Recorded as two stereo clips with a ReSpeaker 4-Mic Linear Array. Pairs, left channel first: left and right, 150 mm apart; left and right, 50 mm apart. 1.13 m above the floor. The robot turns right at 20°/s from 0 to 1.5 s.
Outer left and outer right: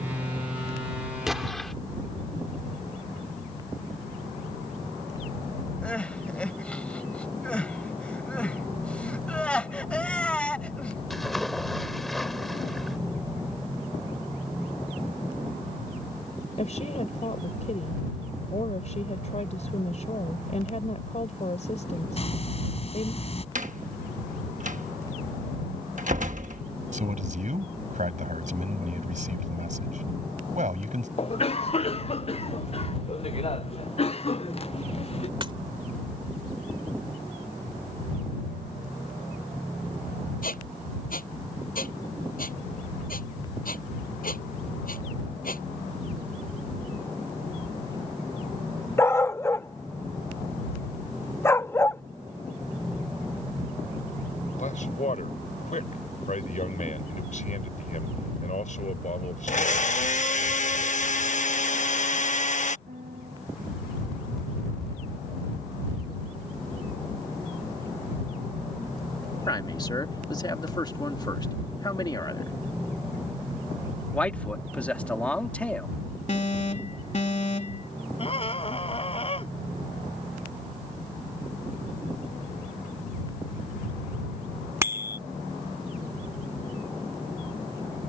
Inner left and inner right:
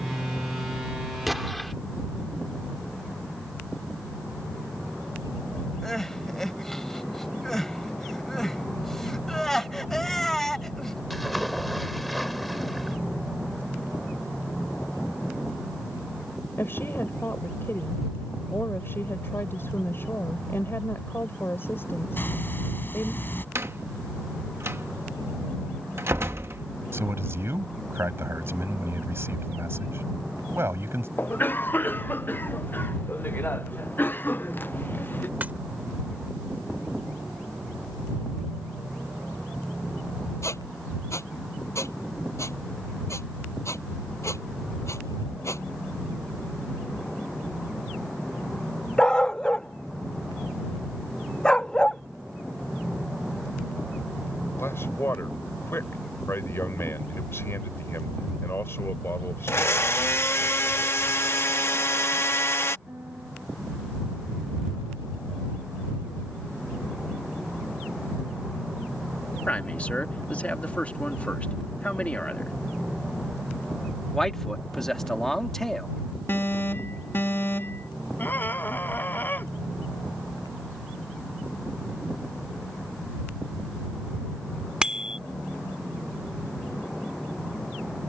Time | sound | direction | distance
1.3 | an explosion | 5° right (ahead or behind) | ?
5.8 | crying | 10° left (ahead or behind) | ?
11.1 | a splash | centre (ahead or behind) | ?
16.6 | a woman speaking | 50° left (ahead or behind) | ?
22.1 | a hiss | 45° left (ahead or behind) | ?
23.6 | a door slam | 55° right (ahead or behind) | ?
26.9 | a man speaking | 55° right (ahead or behind) | ?
31.2 | a cough | 40° left (ahead or behind) | ?
35.4 | breaking glass | 35° right (ahead or behind) | ?
40.4 | a squeak | 70° left (ahead or behind) | ?
49.0 | a dog barking | 15° left (ahead or behind) | ?
54.6 | a man speaking | 55° left (ahead or behind) | ?
59.5 | a blender | 55° left (ahead or behind) | ?
62.9 | a piano | 70° right (ahead or behind) | ?
69.5 | a man speaking | 30° left (ahead or behind) | ?
74.1 | a man speaking | 10° left (ahead or behind) | ?
76.3 | an alarm | 50° left (ahead or behind) | ?
78.2 | a scream | 40° left (ahead or behind) | ?
84.8 | a bicycle bell | 15° right (ahead or behind) | ?